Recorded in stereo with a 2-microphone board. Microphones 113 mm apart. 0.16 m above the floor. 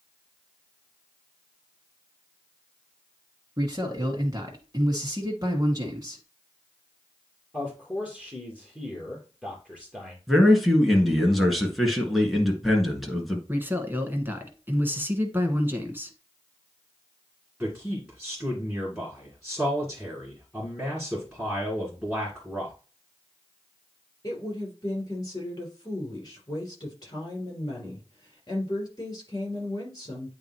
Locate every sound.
3.6 s a man speaking: 30° right (ahead or behind), 1.2 m
7.5 s a man speaking: 10° left (ahead or behind), 2.5 m
10.3 s a man speaking: centre (ahead or behind), 1.8 m
13.5 s a man speaking: 20° right (ahead or behind), 1.3 m
17.6 s a man speaking: 10° right (ahead or behind), 2 m
24.2 s a woman speaking: 35° left (ahead or behind), 3.5 m